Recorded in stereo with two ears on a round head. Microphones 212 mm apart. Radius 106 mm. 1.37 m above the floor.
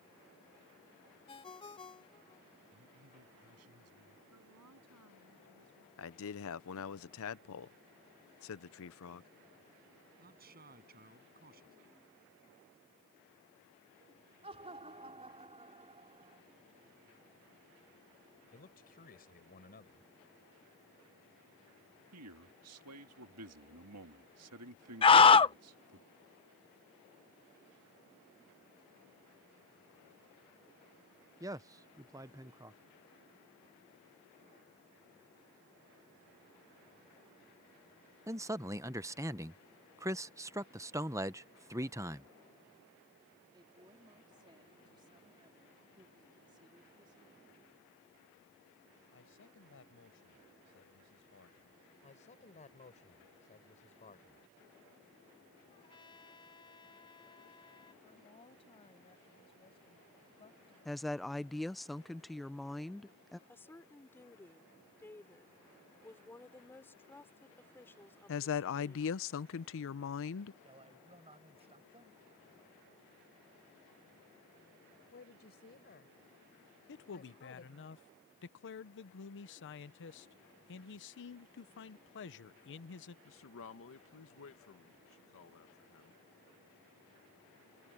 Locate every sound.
1.3 s a ringtone: 20° left (ahead or behind)
2.7 s a man speaking: 70° right (ahead or behind)
4.3 s a woman speaking: 75° right (ahead or behind)
6.0 s a man speaking: 60° left (ahead or behind)
10.2 s a man speaking: 40° right (ahead or behind)
14.4 s laughter: 25° right (ahead or behind)
18.5 s a man speaking: 40° left (ahead or behind)
22.1 s a man speaking: 70° right (ahead or behind)
25.0 s a scream: 25° left (ahead or behind)
31.4 s a man speaking: 15° right (ahead or behind)
38.3 s a man speaking: 15° right (ahead or behind)
43.5 s a woman speaking: 20° right (ahead or behind)
49.1 s a man speaking: 60° left (ahead or behind)
52.0 s a man speaking: 30° left (ahead or behind)
55.7 s a trumpet: 20° left (ahead or behind)
58.0 s a woman speaking: 25° left (ahead or behind)
60.9 s a woman speaking: centre (ahead or behind)
63.5 s a woman speaking: 10° left (ahead or behind)
68.3 s a woman speaking: 55° left (ahead or behind)
70.6 s a man speaking: 25° right (ahead or behind)
75.1 s a woman speaking: 45° left (ahead or behind)
76.9 s a man speaking: 55° left (ahead or behind)
83.2 s a man speaking: 65° left (ahead or behind)